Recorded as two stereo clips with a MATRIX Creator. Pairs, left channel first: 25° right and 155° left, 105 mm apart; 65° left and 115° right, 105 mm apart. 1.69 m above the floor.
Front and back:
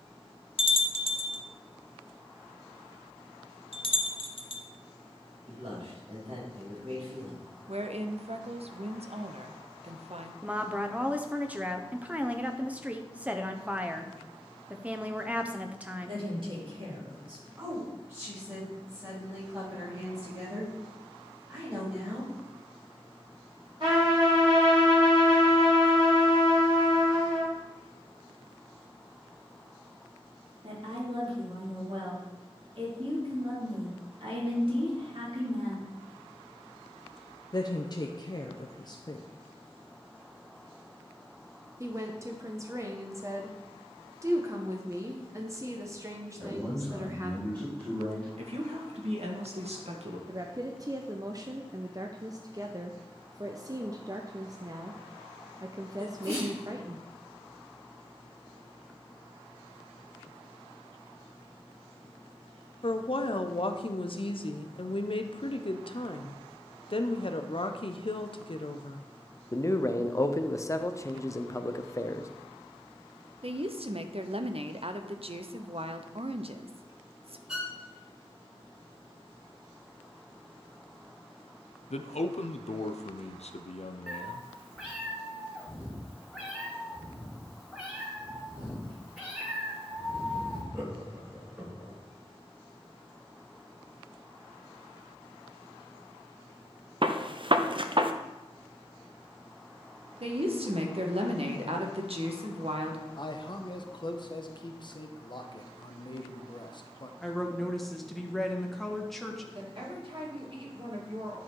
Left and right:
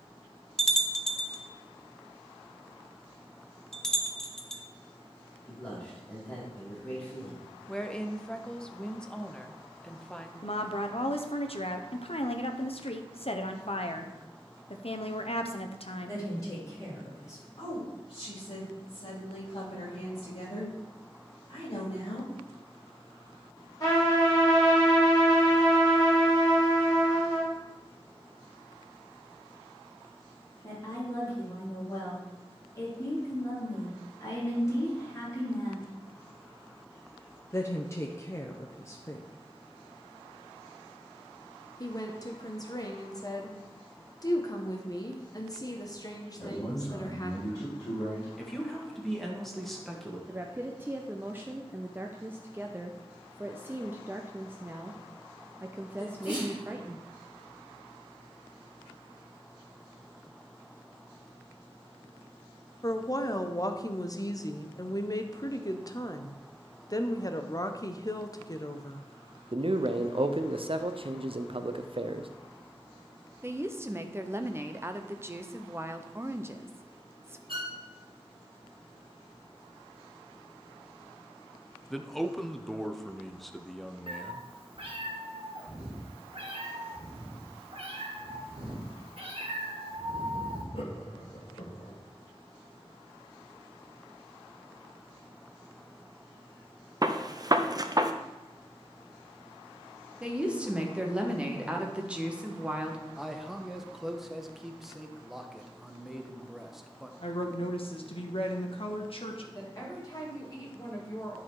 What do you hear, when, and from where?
0.6 s a bell: 15° right, 0.7 m
5.5 s a man speaking: 145° left, 3.5 m
7.7 s a woman speaking: 150° left, 0.7 m
10.4 s a woman speaking: 80° left, 0.8 m
16.1 s a woman speaking: 125° left, 3.5 m
17.6 s a woman speaking: 95° left, 3.5 m
23.8 s a trumpet: 120° left, 3.5 m
30.6 s a woman speaking: 130° left, 2.5 m
37.5 s a woman speaking: 15° left, 0.6 m
41.8 s a woman speaking: 105° left, 0.8 m
46.4 s a man speaking: 115° left, 2.5 m
48.4 s a woman speaking: 155° left, 1.7 m
50.3 s a woman speaking: 170° right, 0.6 m
56.0 s a sneeze: 105° left, 4.5 m
62.8 s a woman speaking: 10° left, 0.6 m
69.5 s a man speaking: 80° right, 0.6 m
73.4 s a woman speaking: straight behind, 0.7 m
77.5 s a violin: 120° right, 2.5 m
81.9 s a man speaking: 20° right, 0.6 m
84.1 s a cat meowing: 115° right, 2.5 m
90.7 s laughter: 95° left, 2 m
97.0 s a gunshot: 165° right, 0.5 m
100.2 s a woman speaking: 170° left, 1.2 m
103.2 s a man speaking: 25° right, 0.8 m
107.2 s a woman speaking: 65° left, 1.1 m
109.5 s a woman speaking: 125° left, 2.5 m